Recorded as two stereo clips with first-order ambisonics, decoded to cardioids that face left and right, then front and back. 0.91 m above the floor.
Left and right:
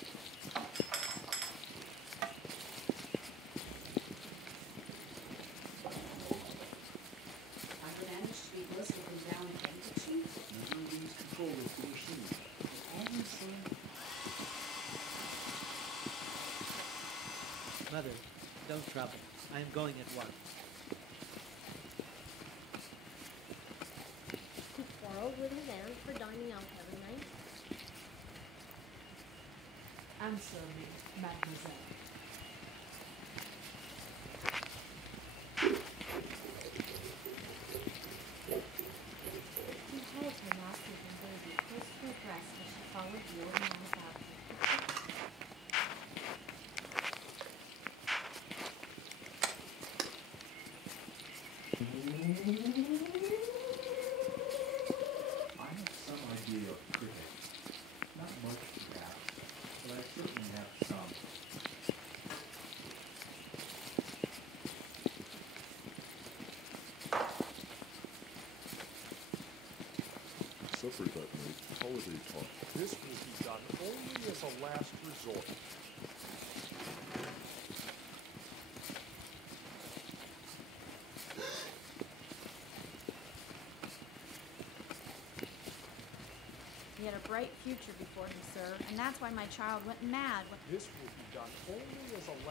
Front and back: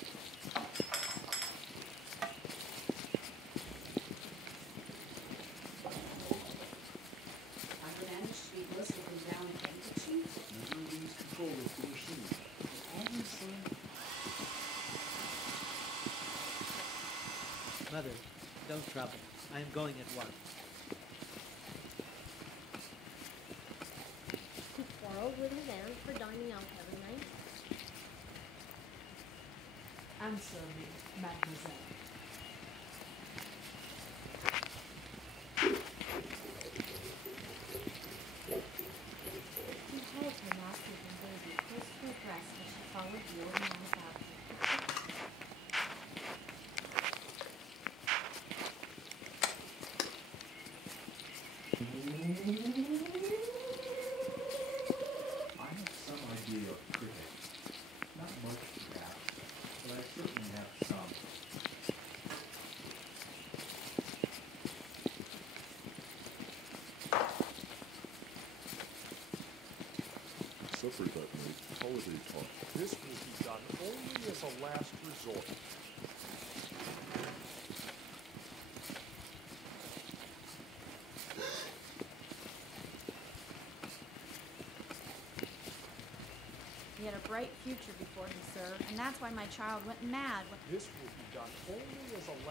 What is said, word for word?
Mother, don't trouble. I am going at once. To quarrel with his aunt for dining out every night? Answer me, mademoiselle. He held her masculine baby close to her breast as she followed the old man's out. I have some idea of cricket. Not much, perhaps, but I certainly have some. Suffer that night, holiday talk. This will be done only as a last resort. He had a bright future before him, sir, and that's why my child went mad when... This will be done only as a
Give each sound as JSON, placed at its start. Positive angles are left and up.
{"t": 0.6, "sound": "a doorbell", "azimuth_deg": -115, "distance_m": 1.4}
{"t": 2.2, "sound": "tapping", "azimuth_deg": -115, "distance_m": 0.8}
{"t": 3.6, "sound": "a splash", "azimuth_deg": -130, "distance_m": 1.3}
{"t": 7.8, "sound": "a woman speaking", "azimuth_deg": -135, "distance_m": 5.5}
{"t": 10.5, "sound": "a man speaking", "azimuth_deg": -95, "distance_m": 2.0}
{"t": 13.9, "sound": "a hair dryer", "azimuth_deg": 160, "distance_m": 3.0}
{"t": 17.9, "sound": "a man speaking", "azimuth_deg": -80, "distance_m": 0.8}
{"t": 24.8, "sound": "a woman speaking", "azimuth_deg": 40, "distance_m": 1.0}
{"t": 30.2, "sound": "a woman speaking", "azimuth_deg": -90, "distance_m": 1.1}
{"t": 35.6, "sound": "scissors", "azimuth_deg": -95, "distance_m": 1.0}
{"t": 39.9, "sound": "a woman speaking", "azimuth_deg": -130, "distance_m": 1.7}
{"t": 44.9, "sound": "a camera shutter", "azimuth_deg": -40, "distance_m": 1.0}
{"t": 51.8, "sound": "a whoosh", "azimuth_deg": 105, "distance_m": 0.7}
{"t": 55.6, "sound": "a man speaking", "azimuth_deg": -110, "distance_m": 1.9}
{"t": 62.3, "sound": "a snare drum", "azimuth_deg": 130, "distance_m": 1.7}
{"t": 67.1, "sound": "a gunshot", "azimuth_deg": -15, "distance_m": 0.7}
{"t": 70.6, "sound": "a man speaking", "azimuth_deg": 160, "distance_m": 0.6}
{"t": 72.7, "sound": "a man speaking", "azimuth_deg": -130, "distance_m": 0.6}
{"t": 76.7, "sound": "a rattle", "azimuth_deg": 180, "distance_m": 0.8}
{"t": 81.3, "sound": "a gasp", "azimuth_deg": -150, "distance_m": 3.0}
{"t": 87.0, "sound": "a woman speaking", "azimuth_deg": 95, "distance_m": 0.7}
{"t": 90.7, "sound": "a man speaking", "azimuth_deg": 110, "distance_m": 0.8}